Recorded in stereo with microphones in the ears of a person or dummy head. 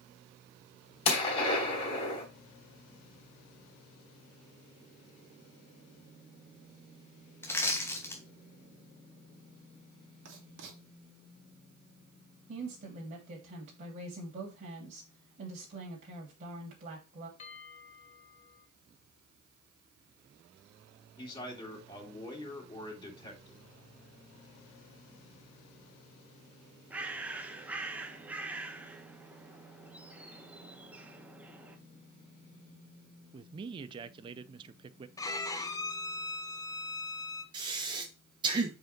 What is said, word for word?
He instantly met the attempt by raising both hands and displaying a pair of darned black gloves. He's either a lawyer or a detective. With me, ejaculated Mister Pickwick.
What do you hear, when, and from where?
1.1 s a gunshot: 35° left (ahead or behind), 2.5 m
7.4 s crushing: 15° left (ahead or behind), 1.3 m
10.2 s writing: 70° right (ahead or behind), 2.5 m
12.5 s a woman speaking: 40° right (ahead or behind), 3 m
17.4 s a bell: 45° left (ahead or behind), 2 m
21.2 s a man speaking: 30° left (ahead or behind), 3.5 m
26.9 s a bird: 5° right (ahead or behind), 1.2 m
33.3 s a man speaking: 30° right (ahead or behind), 0.5 m
35.2 s a violin: 15° left (ahead or behind), 0.9 m
37.5 s breathing: 25° right (ahead or behind), 1.9 m